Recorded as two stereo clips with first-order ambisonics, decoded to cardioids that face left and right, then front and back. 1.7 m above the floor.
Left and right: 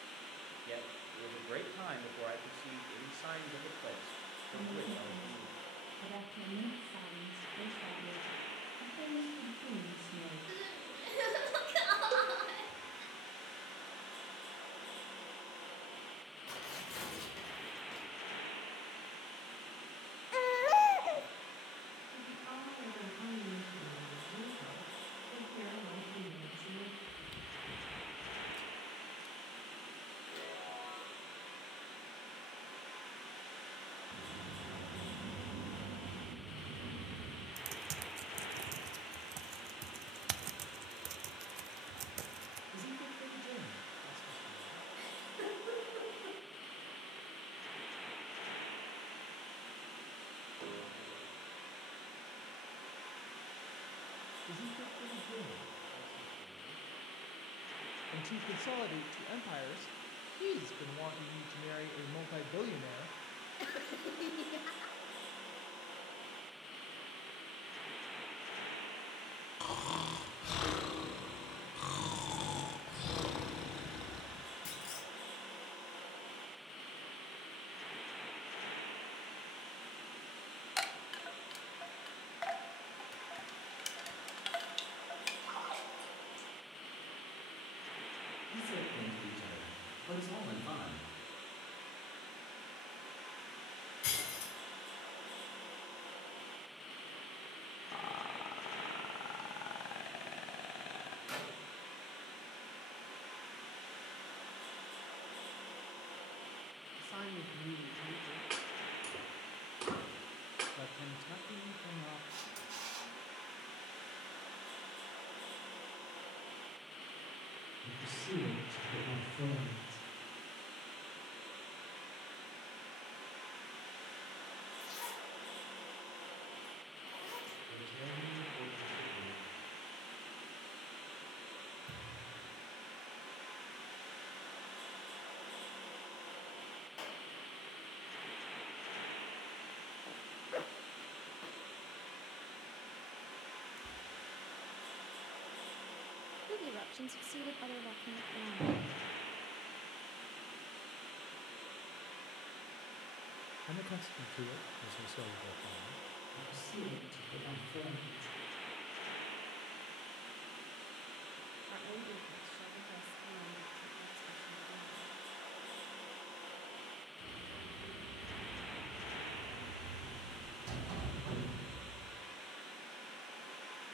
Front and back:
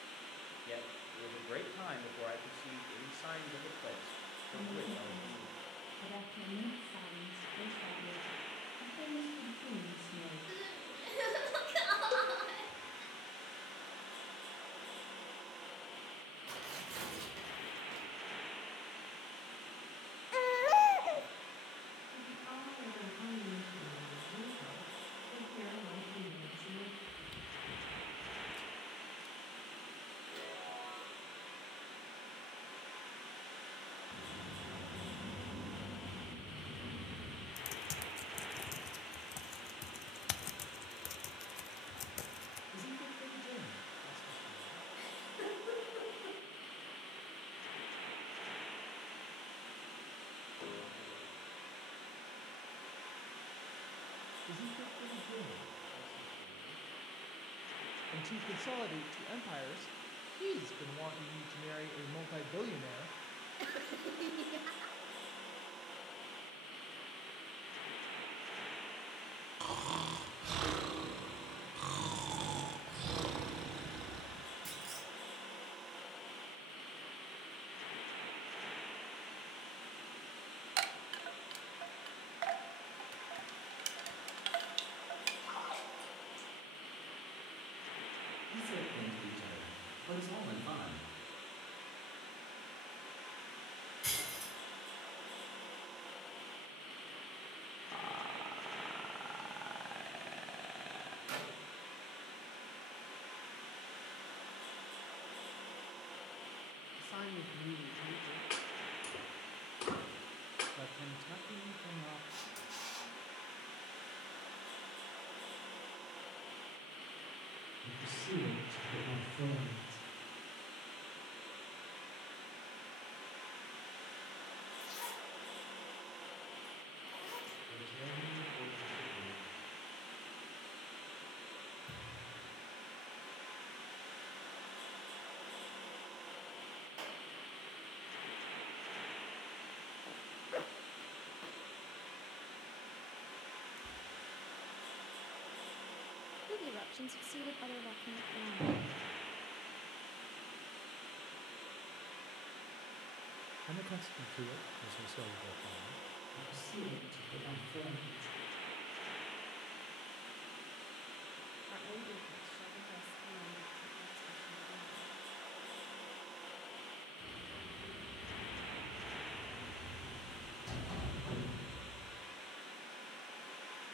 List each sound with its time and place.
0.7 s a man speaking: 55° right, 1.3 m
4.5 s a woman speaking: 60° right, 2 m
10.5 s crying: 105° right, 2.5 m
12.1 s a cowbell: 40° right, 1.1 m
16.5 s tearing paper: 145° left, 4 m
20.3 s a baby crying: 45° left, 0.6 m
22.1 s a woman speaking: 60° right, 4 m
27.1 s chewing: 55° left, 1.0 m
30.3 s a chime: 110° left, 5 m
34.1 s a sliding door: 80° right, 3 m
37.6 s typing on a keyboard: 45° right, 0.6 m
42.7 s a man speaking: 65° right, 1.8 m
45.0 s a giggle: 50° right, 5.5 m
50.6 s a piano: 45° right, 1.1 m
54.5 s a man speaking: 175° right, 1.3 m
58.1 s a woman speaking: 90° left, 0.7 m
63.6 s laughter: 140° left, 1.1 m
69.6 s snoring: 135° left, 1.0 m
74.7 s a clunk: 115° left, 1.9 m
80.8 s a chime: 175° left, 1.0 m
85.4 s a splash: 55° right, 3.5 m
88.5 s a man speaking: 165° left, 4 m
94.0 s breaking glass: 90° left, 5 m
97.9 s a rattle: 105° left, 1.3 m
101.3 s a clap: 175° right, 3 m
107.0 s a man speaking: straight ahead, 1.5 m
108.5 s chopping: 35° right, 6.5 m
110.8 s a man speaking: 120° left, 0.7 m
112.3 s a camera shutter: 100° right, 7.5 m
117.8 s a woman speaking: 170° left, 5 m
124.8 s a zipper: 45° left, 2.5 m
127.7 s a man speaking: 90° right, 5.5 m
131.9 s a thud: 80° right, 7 m
137.0 s a clap: 140° left, 2.5 m
140.1 s a zipper: 45° left, 0.7 m
143.8 s tearing paper: 140° right, 1.8 m
146.5 s a woman speaking: 90° right, 0.5 m
148.6 s a thud: 125° right, 1.2 m
153.7 s a man speaking: 125° left, 0.5 m
156.3 s a woman speaking: 115° left, 5.5 m
161.7 s a woman speaking: 85° right, 1.0 m
167.2 s a sliding door: 95° right, 8 m